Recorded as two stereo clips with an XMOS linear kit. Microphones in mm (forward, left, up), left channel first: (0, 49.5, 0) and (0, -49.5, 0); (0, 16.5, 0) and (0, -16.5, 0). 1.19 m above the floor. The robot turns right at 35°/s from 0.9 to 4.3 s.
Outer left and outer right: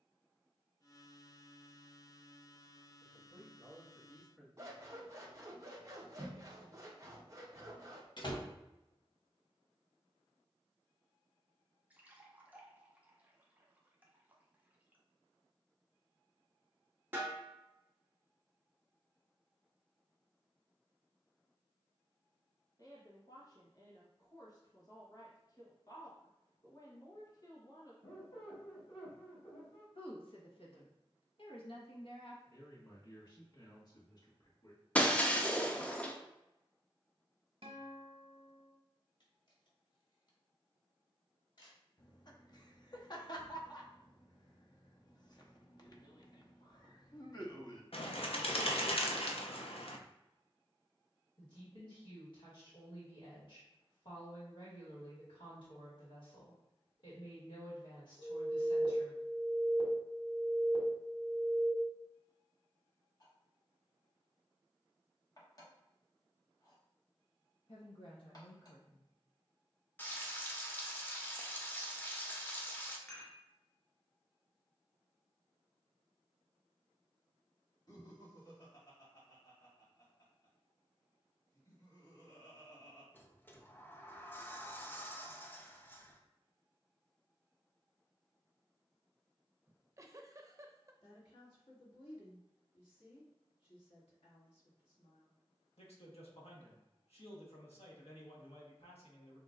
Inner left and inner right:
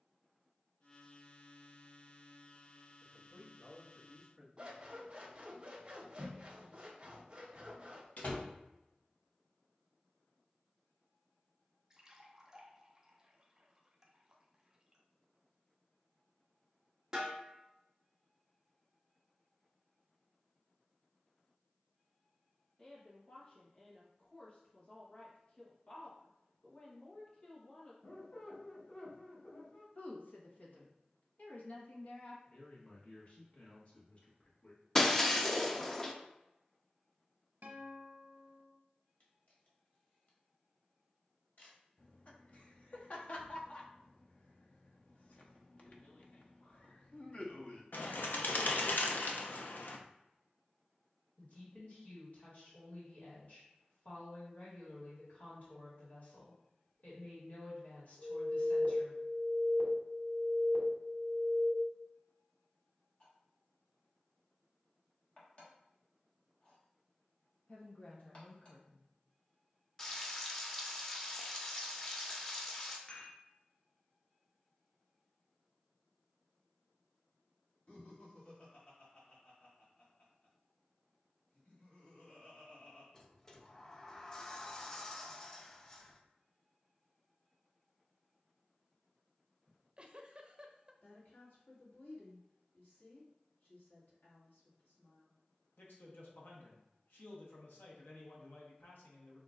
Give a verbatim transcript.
The complete knowledge of these principles is crucial for successful communication. They had been watching, and of course 'twas all right to kill father, but when Mort killed one of... "Who?" said the fiddler. "There is nothing there I..." "Mary, my dear, sit down," said Mister Pickwick. Did Billy catch fire? No. The deepened hue touched only the edge, following regularly the contour of the vessel. It made no advance toward the center. Heaven grant our May curtain. That accounts for the bleeding, you see, she said to Alice with a smile. Vic stood just behind her, shielded from the sight of anyone who might be passing in the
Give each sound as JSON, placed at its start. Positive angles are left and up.
{"t": 3.0, "sound": "a man speaking", "azimuth_deg": 125, "distance_m": 1.7}
{"t": 4.6, "sound": "scissors", "side_deg": -30, "distance_m": 1.1}
{"t": 8.2, "sound": "a door slam", "side_deg": 50, "distance_m": 0.8}
{"t": 11.9, "sound": "a splash", "side_deg": -15, "distance_m": 0.7}
{"t": 17.1, "sound": "a snare drum", "side_deg": -20, "distance_m": 1.8}
{"t": 22.8, "sound": "a woman speaking", "side_deg": 40, "distance_m": 1.3}
{"t": 28.0, "sound": "a squeak", "side_deg": 60, "distance_m": 1.5}
{"t": 29.9, "sound": "a woman speaking", "side_deg": 65, "distance_m": 1.4}
{"t": 32.5, "sound": "a man speaking", "side_deg": 40, "distance_m": 1.4}
{"t": 35.0, "sound": "breaking glass", "side_deg": 15, "distance_m": 0.5}
{"t": 37.6, "sound": "a guitar", "side_deg": -65, "distance_m": 1.1}
{"t": 39.2, "sound": "a camera shutter", "side_deg": 55, "distance_m": 1.5}
{"t": 42.0, "sound": "laughter", "side_deg": 45, "distance_m": 0.9}
{"t": 47.9, "sound": "a bird", "side_deg": 75, "distance_m": 0.5}
{"t": 51.4, "sound": "a woman speaking", "side_deg": 55, "distance_m": 1.9}
{"t": 58.2, "sound": "an alarm", "side_deg": -45, "distance_m": 1.7}
{"t": 63.2, "sound": "cutlery clinking", "side_deg": 40, "distance_m": 1.4}
{"t": 67.7, "sound": "a woman speaking", "side_deg": 65, "distance_m": 0.8}
{"t": 70.0, "sound": "frying", "side_deg": 20, "distance_m": 0.8}
{"t": 73.1, "sound": "dishes clattering", "side_deg": 30, "distance_m": 2.5}
{"t": 77.9, "sound": "laughter", "side_deg": 45, "distance_m": 2.0}
{"t": 83.1, "sound": "a sliding door", "side_deg": 20, "distance_m": 0.5}
{"t": 89.7, "sound": "a giggle", "side_deg": -30, "distance_m": 0.5}
{"t": 91.0, "sound": "a woman speaking", "side_deg": 75, "distance_m": 2.5}
{"t": 95.8, "sound": "a man speaking", "side_deg": 85, "distance_m": 1.4}